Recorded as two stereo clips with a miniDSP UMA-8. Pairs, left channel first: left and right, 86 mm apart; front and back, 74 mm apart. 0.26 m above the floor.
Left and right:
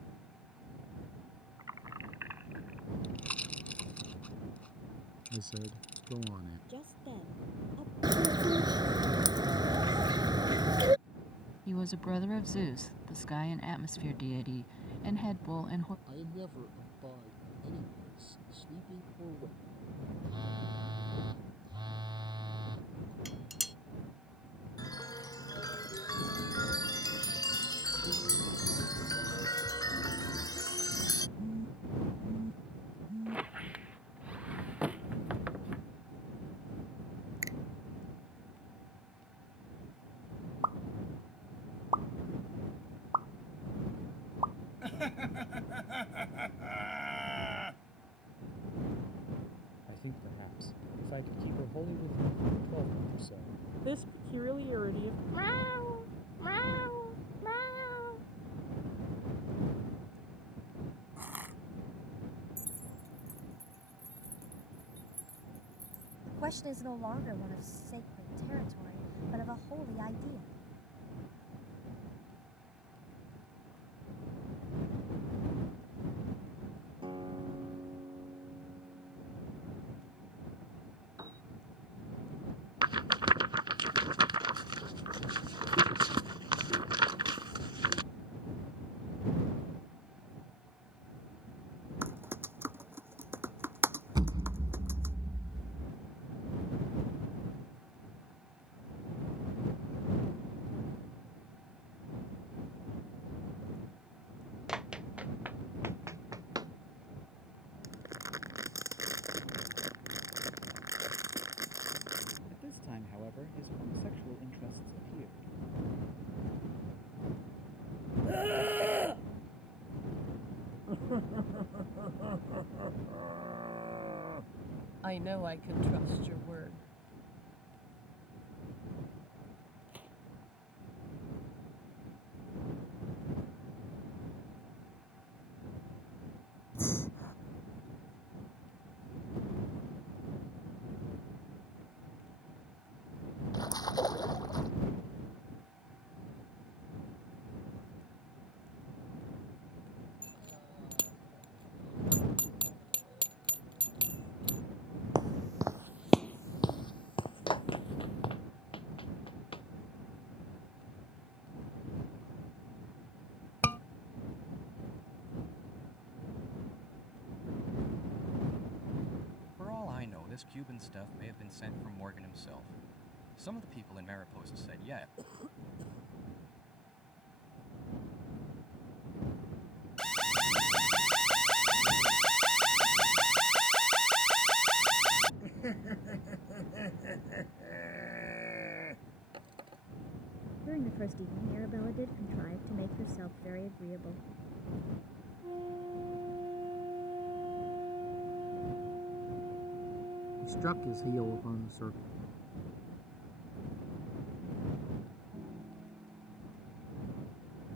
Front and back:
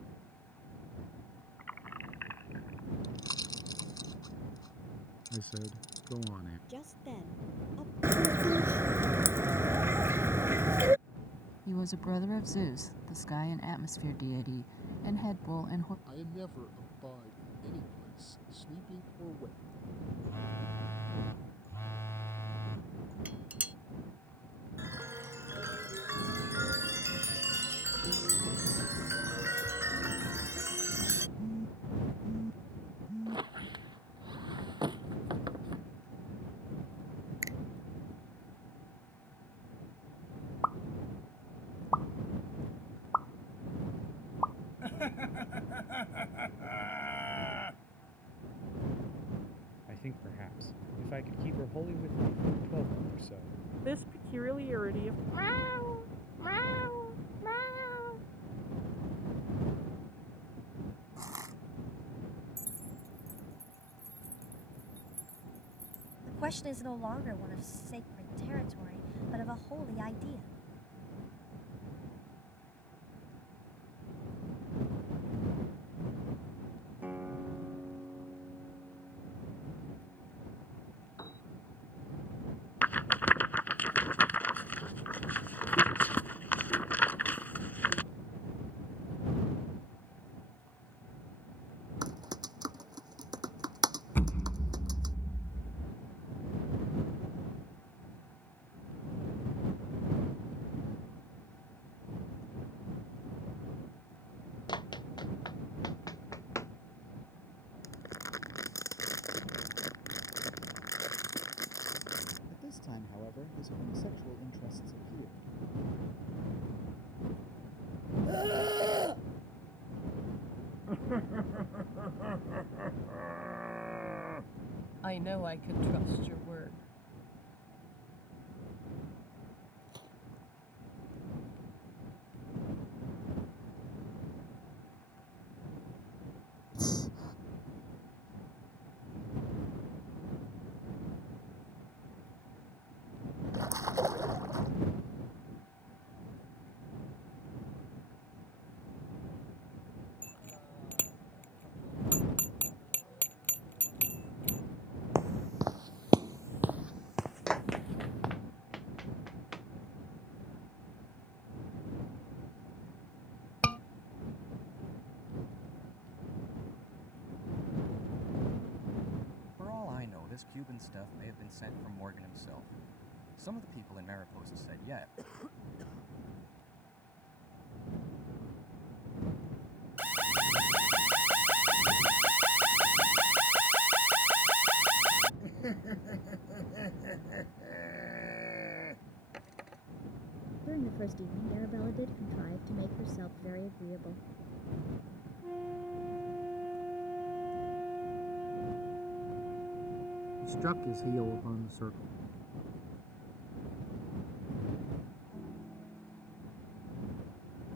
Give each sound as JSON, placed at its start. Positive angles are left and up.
{"t": 1.6, "sound": "keys jangling", "azimuth_deg": -60}
{"t": 3.0, "sound": "a pop", "azimuth_deg": 15}
{"t": 5.3, "sound": "a man speaking", "azimuth_deg": -70}
{"t": 6.7, "sound": "a woman speaking", "azimuth_deg": -90}
{"t": 8.0, "sound": "a bird", "azimuth_deg": -125}
{"t": 11.7, "sound": "a woman speaking", "azimuth_deg": 15}
{"t": 16.1, "sound": "a man speaking", "azimuth_deg": -90}
{"t": 20.2, "sound": "a phone buzzing", "azimuth_deg": -55}
{"t": 23.2, "sound": "dishes clattering", "azimuth_deg": -175}
{"t": 24.8, "sound": "a chime", "azimuth_deg": 130}
{"t": 31.4, "sound": "a phone buzzing", "azimuth_deg": -95}
{"t": 33.3, "sound": "a squeak", "azimuth_deg": -165}
{"t": 37.4, "sound": "a finger snap", "azimuth_deg": -140}
{"t": 40.6, "sound": "a pop", "azimuth_deg": -70}
{"t": 44.8, "sound": "laughter", "azimuth_deg": 0}
{"t": 49.9, "sound": "a man speaking", "azimuth_deg": 75}
{"t": 53.9, "sound": "a woman speaking", "azimuth_deg": -115}
{"t": 55.3, "sound": "a cat meowing", "azimuth_deg": 45}
{"t": 61.2, "sound": "crushing", "azimuth_deg": -155}
{"t": 62.6, "sound": "keys jangling", "azimuth_deg": -140}
{"t": 66.3, "sound": "a woman speaking", "azimuth_deg": -85}
{"t": 77.0, "sound": "a guitar", "azimuth_deg": -110}
{"t": 81.2, "sound": "a piano", "azimuth_deg": -40}
{"t": 82.8, "sound": "a rattle", "azimuth_deg": -65}
{"t": 92.0, "sound": "typing on a keyboard", "azimuth_deg": -155}
{"t": 94.2, "sound": "an explosion", "azimuth_deg": -60}
{"t": 104.7, "sound": "running footsteps", "azimuth_deg": -5}
{"t": 107.8, "sound": "crumpling", "azimuth_deg": -40}
{"t": 112.5, "sound": "a man speaking", "azimuth_deg": -20}
{"t": 118.2, "sound": "a scream", "azimuth_deg": -160}
{"t": 120.9, "sound": "laughter", "azimuth_deg": -100}
{"t": 125.0, "sound": "a woman speaking", "azimuth_deg": -40}
{"t": 129.9, "sound": "a gunshot", "azimuth_deg": -160}
{"t": 136.8, "sound": "breathing", "azimuth_deg": 25}
{"t": 143.5, "sound": "a splash", "azimuth_deg": 130}
{"t": 150.2, "sound": "a bicycle bell", "azimuth_deg": -65}
{"t": 155.2, "sound": "footsteps", "azimuth_deg": -130}
{"t": 157.5, "sound": "running footsteps", "azimuth_deg": 80}
{"t": 163.6, "sound": "a scream", "azimuth_deg": 50}
{"t": 169.6, "sound": "a man speaking", "azimuth_deg": -175}
{"t": 175.2, "sound": "a cough", "azimuth_deg": -75}
{"t": 180.0, "sound": "an alarm", "azimuth_deg": 165}
{"t": 185.4, "sound": "laughter", "azimuth_deg": 35}
{"t": 189.3, "sound": "a running tap", "azimuth_deg": -95}
{"t": 190.7, "sound": "a woman speaking", "azimuth_deg": 30}
{"t": 195.4, "sound": "a flute", "azimuth_deg": -105}
{"t": 200.4, "sound": "a man speaking", "azimuth_deg": 140}
{"t": 205.3, "sound": "a piano", "azimuth_deg": -80}